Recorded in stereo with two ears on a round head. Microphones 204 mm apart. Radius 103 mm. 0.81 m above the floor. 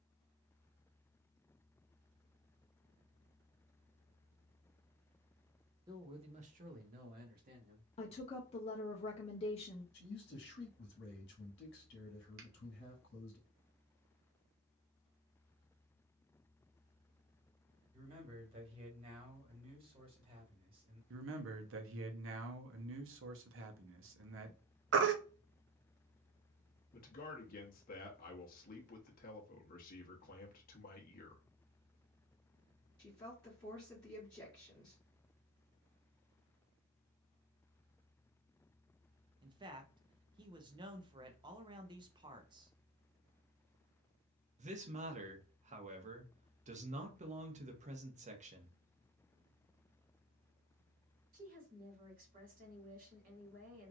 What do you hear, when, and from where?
5.9 s a man speaking: 15° right (ahead or behind), 0.7 m; by 7.9 s 40° right (ahead or behind), 1.0 m
8.0 s a woman speaking: 25° left (ahead or behind), 0.5 m
9.9 s a man speaking: 50° left (ahead or behind), 1.6 m
12.4 s a finger snap: 45° right (ahead or behind), 0.9 m
17.9 s a man speaking: 25° right (ahead or behind), 1.4 m
21.1 s a man speaking: 60° right (ahead or behind), 0.8 m
24.9 s a baby crying: 55° right (ahead or behind), 0.6 m
26.9 s a man speaking: 40° left (ahead or behind), 0.9 m
33.0 s a woman speaking: 20° left (ahead or behind), 1.6 m
39.4 s a man speaking: 20° right (ahead or behind), 0.6 m
44.6 s a man speaking: 30° right (ahead or behind), 0.9 m
51.3 s a woman speaking: 40° right (ahead or behind), 1.8 m